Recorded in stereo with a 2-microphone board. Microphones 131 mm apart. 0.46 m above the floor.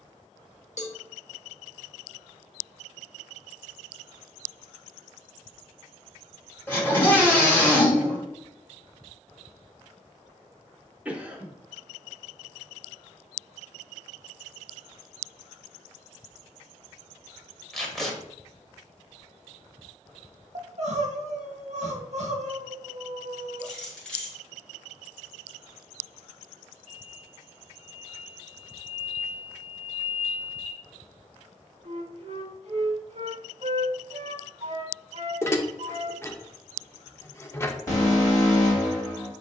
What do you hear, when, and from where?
0.8 s a cowbell: 65° left (ahead or behind), 0.7 m
6.7 s a scream: 15° left (ahead or behind), 2 m
11.1 s a cough: 10° right (ahead or behind), 0.7 m
17.7 s tape being pulled: 5° left (ahead or behind), 0.9 m
20.6 s crying: 60° right (ahead or behind), 0.8 m
23.6 s keys jangling: 5° left (ahead or behind), 1.4 m
26.9 s an explosion: 50° left (ahead or behind), 1.5 m
31.9 s a flute: 60° right (ahead or behind), 0.7 m
35.4 s dishes clattering: 20° left (ahead or behind), 0.5 m
37.9 s an alarm: 25° left (ahead or behind), 2 m